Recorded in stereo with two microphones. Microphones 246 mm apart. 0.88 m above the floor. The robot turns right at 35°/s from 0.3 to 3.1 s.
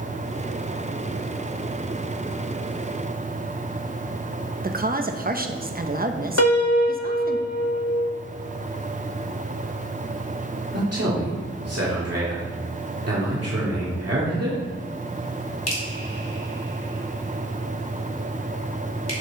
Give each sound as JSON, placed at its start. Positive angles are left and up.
{"t": 4.6, "sound": "a woman speaking", "side_deg": -35, "distance_m": 0.8}
{"t": 6.4, "sound": "a piano", "side_deg": 75, "distance_m": 1.2}
{"t": 10.7, "sound": "a man speaking", "side_deg": -80, "distance_m": 2.0}
{"t": 15.7, "sound": "dripping", "side_deg": 85, "distance_m": 3.0}